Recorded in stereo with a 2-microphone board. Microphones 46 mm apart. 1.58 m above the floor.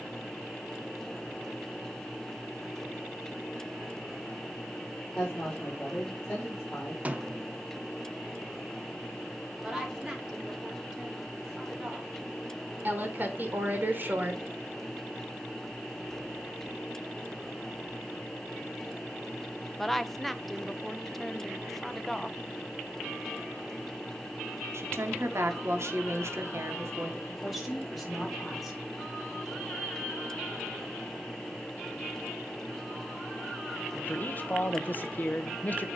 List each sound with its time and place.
5.2 s a woman speaking: 25° left (ahead or behind), 4 m
7.0 s a snare drum: 30° right (ahead or behind), 0.7 m
9.6 s a woman speaking: 15° right (ahead or behind), 2.5 m
12.8 s a woman speaking: 40° right (ahead or behind), 1.7 m
19.8 s a woman speaking: 5° left (ahead or behind), 0.6 m
24.7 s a woman speaking: 65° right (ahead or behind), 1.4 m
27.3 s a woman speaking: 5° left (ahead or behind), 3.5 m
33.9 s a man speaking: 40° left (ahead or behind), 1.0 m